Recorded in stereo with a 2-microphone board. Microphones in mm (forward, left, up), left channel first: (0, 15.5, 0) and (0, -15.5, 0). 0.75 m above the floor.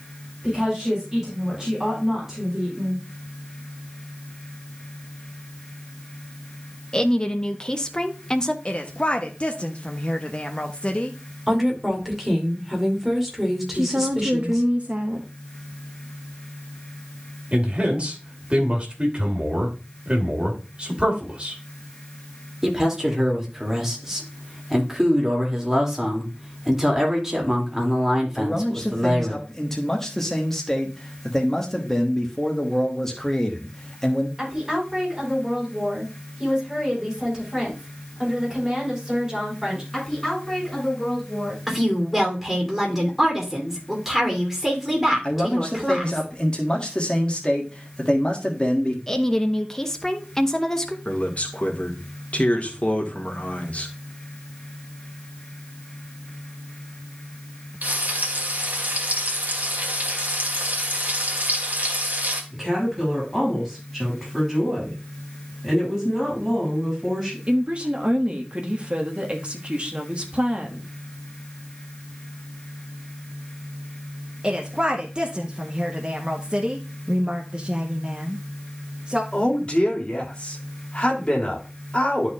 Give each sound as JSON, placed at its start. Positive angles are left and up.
{"t": 0.4, "sound": "a woman speaking", "side_deg": -20, "distance_m": 3.5}
{"t": 6.9, "sound": "a woman speaking", "side_deg": 25, "distance_m": 0.7}
{"t": 8.7, "sound": "a woman speaking", "side_deg": 40, "distance_m": 0.6}
{"t": 11.5, "sound": "a woman speaking", "side_deg": -5, "distance_m": 2.0}
{"t": 13.7, "sound": "a woman speaking", "side_deg": -50, "distance_m": 1.0}
{"t": 17.5, "sound": "a man speaking", "side_deg": -40, "distance_m": 2.5}
{"t": 22.6, "sound": "a man speaking", "side_deg": -15, "distance_m": 2.0}
{"t": 28.4, "sound": "a man speaking", "side_deg": 15, "distance_m": 1.1}
{"t": 34.4, "sound": "a woman speaking", "side_deg": -15, "distance_m": 4.5}
{"t": 39.9, "sound": "a woman speaking", "side_deg": 15, "distance_m": 6.0}
{"t": 41.7, "sound": "a woman speaking", "side_deg": -5, "distance_m": 2.5}
{"t": 45.2, "sound": "a man speaking", "side_deg": 35, "distance_m": 1.5}
{"t": 49.1, "sound": "a woman speaking", "side_deg": 15, "distance_m": 0.8}
{"t": 51.0, "sound": "a man speaking", "side_deg": 50, "distance_m": 1.6}
{"t": 57.8, "sound": "frying", "side_deg": -65, "distance_m": 1.5}
{"t": 62.5, "sound": "a woman speaking", "side_deg": -5, "distance_m": 6.0}
{"t": 67.5, "sound": "a woman speaking", "side_deg": -40, "distance_m": 1.2}
{"t": 74.4, "sound": "a woman speaking", "side_deg": -30, "distance_m": 0.7}
{"t": 79.3, "sound": "a man speaking", "side_deg": 35, "distance_m": 2.5}